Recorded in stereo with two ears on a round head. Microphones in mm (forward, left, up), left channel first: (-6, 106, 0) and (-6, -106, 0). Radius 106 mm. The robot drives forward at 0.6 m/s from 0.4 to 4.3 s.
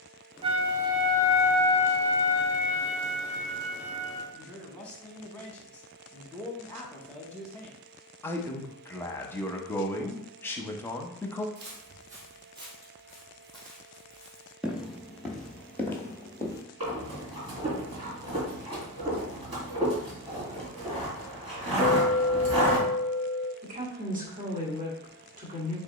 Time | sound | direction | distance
0.4 | a flute | 20° right (ahead or behind) | 0.6 m
4.3 | a man speaking | 5° left (ahead or behind) | 0.7 m
8.2 | a man speaking | 10° left (ahead or behind) | 0.5 m
11.6 | footsteps | 50° right (ahead or behind) | 1.8 m
14.6 | footsteps | 5° right (ahead or behind) | 0.9 m
16.8 | breathing | 25° right (ahead or behind) | 2.5 m
21.8 | a clink | 35° right (ahead or behind) | 2.5 m
23.6 | a woman speaking | 35° right (ahead or behind) | 1.8 m